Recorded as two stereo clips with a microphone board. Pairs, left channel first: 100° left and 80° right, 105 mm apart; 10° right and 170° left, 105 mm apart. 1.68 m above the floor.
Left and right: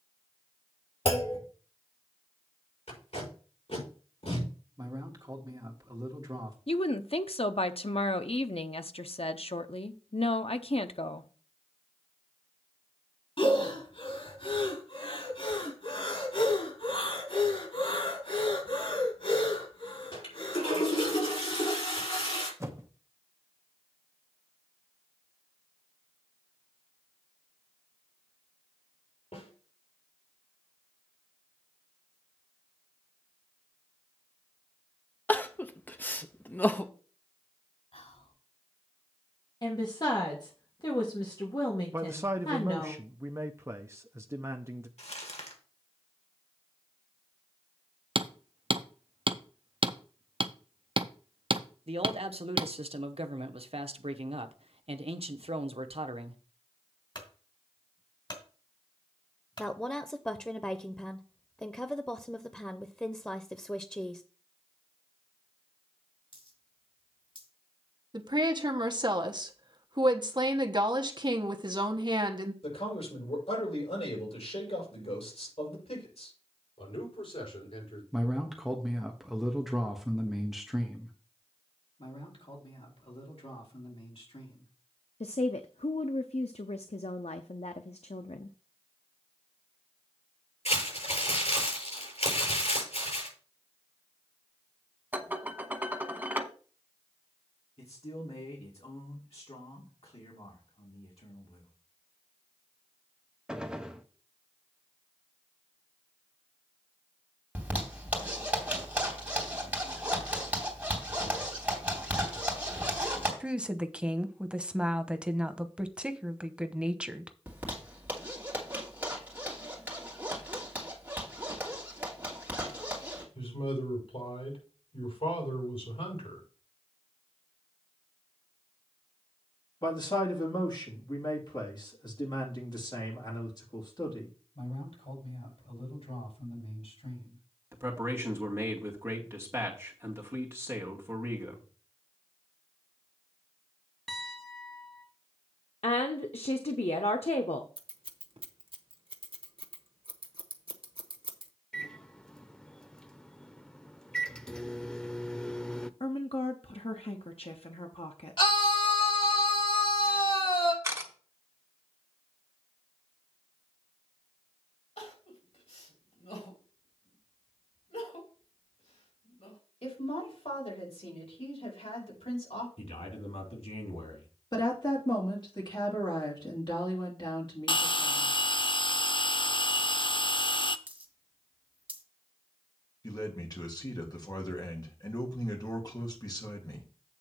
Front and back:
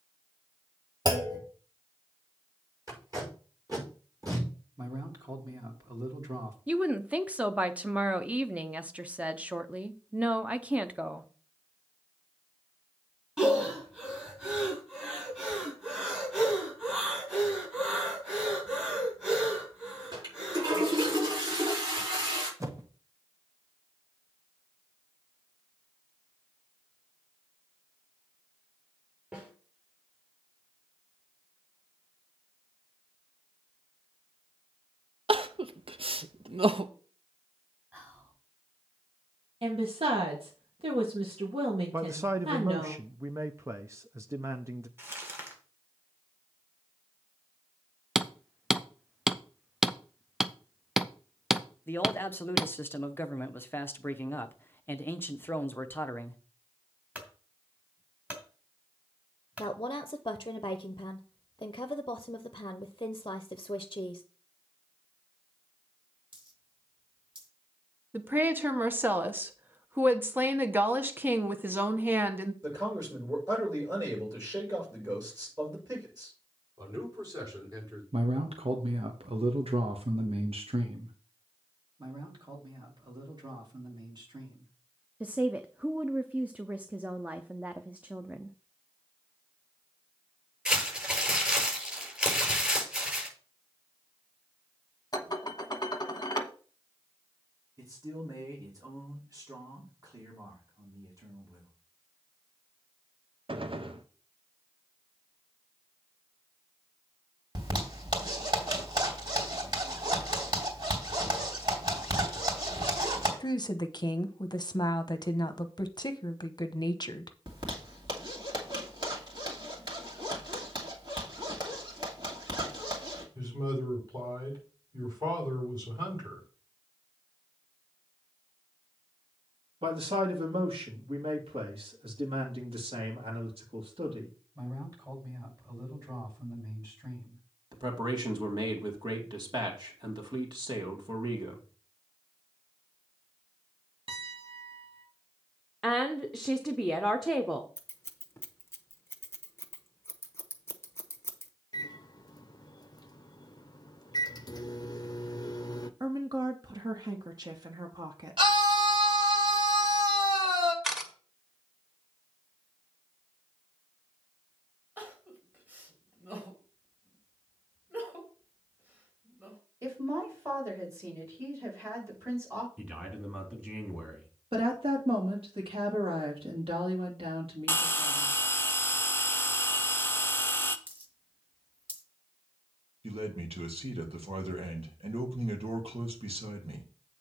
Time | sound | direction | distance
1.1 | a clunk | 125° left | 3 m
2.9 | tape being pulled | 115° left | 6 m
4.8 | a man speaking | 135° right | 2 m
6.7 | a woman speaking | 95° left | 0.6 m
13.4 | breathing | 90° left | 3 m
20.1 | a toilet flushing | 125° left | 4.5 m
22.6 | a whoosh | 135° right | 1.1 m
29.3 | a snare drum | 90° left | 6 m
35.3 | crying | 170° left | 0.5 m
37.9 | whispering | 100° left | 6 m
39.6 | a woman speaking | 150° left | 1.4 m
41.9 | a man speaking | 135° right | 0.6 m
45.0 | crumpling | 100° left | 2 m
48.1 | hammering | 105° right | 0.6 m
51.9 | a man speaking | 80° right | 0.9 m
57.1 | a clunk | 100° left | 2 m
59.6 | a woman speaking | 25° left | 0.6 m
66.3 | a dropped coin | 135° left | 4.5 m
68.1 | a woman speaking | 120° right | 1.1 m
72.6 | a man speaking | 115° left | 6 m
76.8 | a man speaking | 120° left | 5.5 m
78.1 | a man speaking | 165° right | 1.1 m
82.0 | a man speaking | 125° left | 3.5 m
85.2 | a woman speaking | 95° left | 0.6 m
90.7 | crumpling | 90° left | 6 m
95.1 | dishes clattering | 15° right | 1.0 m
97.8 | a man speaking | 115° left | 2 m
103.5 | a gunshot | 160° right | 0.8 m
107.5 | a zipper | 155° right | 3 m
113.4 | a woman speaking | straight ahead | 0.8 m
117.5 | a zipper | 150° right | 2.5 m
123.3 | a man speaking | 120° left | 5.5 m
129.8 | a man speaking | 145° left | 3 m
134.6 | a man speaking | 110° left | 6.5 m
137.7 | a man speaking | 145° right | 2.5 m
144.1 | a piano | 170° right | 1.8 m
145.8 | a woman speaking | 80° left | 0.7 m
147.8 | scissors | 70° right | 1.1 m
151.7 | a microwave | 20° left | 0.6 m
156.0 | a woman speaking | 120° left | 0.9 m
158.4 | a scream | 135° left | 4 m
160.8 | a camera shutter | 105° right | 1.6 m
165.0 | crying | 100° left | 3 m
169.8 | a woman speaking | 110° left | 5 m
172.8 | a man speaking | 95° left | 3.5 m
174.5 | a woman speaking | 145° left | 3 m
177.7 | a bell | 60° left | 0.6 m
180.9 | a dropped coin | 140° right | 1.7 m
183.0 | a man speaking | 150° left | 2.0 m